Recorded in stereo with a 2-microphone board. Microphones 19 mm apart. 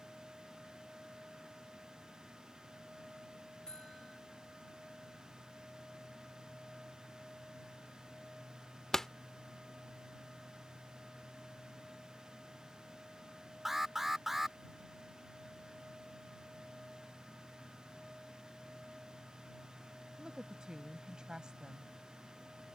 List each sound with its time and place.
3.7 s a buzzer: 40° left (ahead or behind)
8.9 s a pop: 25° left (ahead or behind)
13.7 s an alarm: 20° right (ahead or behind)
20.2 s a woman speaking: 40° right (ahead or behind)